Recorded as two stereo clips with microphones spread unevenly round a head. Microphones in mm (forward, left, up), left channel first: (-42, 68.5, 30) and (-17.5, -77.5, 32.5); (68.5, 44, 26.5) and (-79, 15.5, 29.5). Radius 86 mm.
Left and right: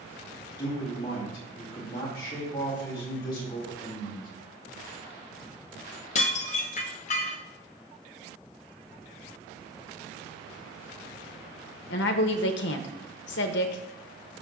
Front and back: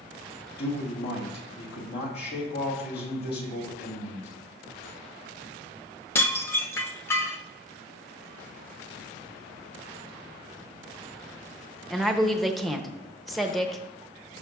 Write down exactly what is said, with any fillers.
do what he might, he could not shake off his invisible enemy. And I believe they can't, said Dick.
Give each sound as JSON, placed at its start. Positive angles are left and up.
{"t": 0.6, "sound": "a man speaking", "azimuth_deg": 30, "distance_m": 2.5}
{"t": 6.2, "sound": "dishes clattering", "azimuth_deg": 80, "distance_m": 0.5}
{"t": 11.9, "sound": "a woman speaking", "azimuth_deg": 100, "distance_m": 0.8}